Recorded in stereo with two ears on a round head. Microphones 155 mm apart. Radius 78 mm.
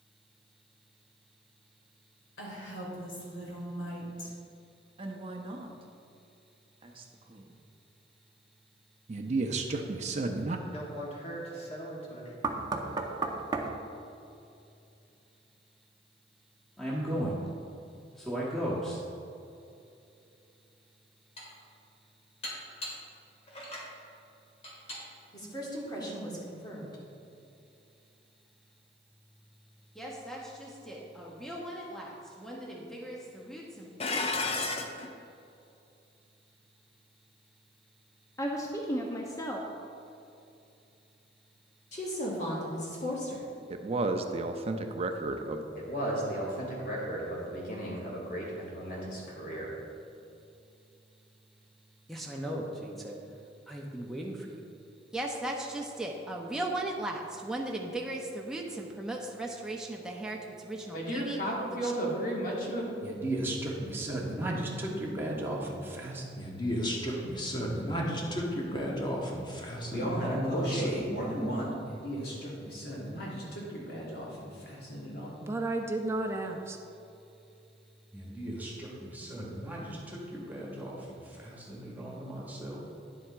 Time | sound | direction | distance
2.4 | a woman speaking | 80° left | 2.5 m
5.0 | a woman speaking | 30° right (ahead or behind) | 0.9 m
9.1 | a man speaking | 40° right (ahead or behind) | 0.6 m
10.7 | a man speaking | 35° left (ahead or behind) | 1.8 m
12.4 | knocking | 25° right (ahead or behind) | 0.7 m
16.8 | a man speaking | centre (ahead or behind) | 1.3 m
21.4 | dishes clattering | 35° left (ahead or behind) | 1.9 m
25.3 | a woman speaking | 25° left (ahead or behind) | 2.0 m
29.9 | a woman speaking | centre (ahead or behind) | 0.9 m
34.0 | dishes clattering | 35° left (ahead or behind) | 0.6 m
38.4 | a woman speaking | 20° left (ahead or behind) | 0.7 m
41.9 | a woman speaking | 40° left (ahead or behind) | 1.5 m
43.7 | a man speaking | 35° right (ahead or behind) | 0.6 m
45.8 | a man speaking | 55° left (ahead or behind) | 2.5 m
52.1 | a man speaking | centre (ahead or behind) | 0.8 m
55.1 | a woman speaking | 5° right (ahead or behind) | 0.7 m
60.9 | a woman speaking | 55° left (ahead or behind) | 2.0 m
63.0 | a man speaking | 15° right (ahead or behind) | 1.5 m
66.4 | a man speaking | 25° left (ahead or behind) | 1.4 m
69.9 | a man speaking | 65° left (ahead or behind) | 3 m
71.8 | a man speaking | 60° left (ahead or behind) | 1.7 m
75.4 | a woman speaking | 15° right (ahead or behind) | 0.6 m
78.1 | a man speaking | 10° right (ahead or behind) | 1.5 m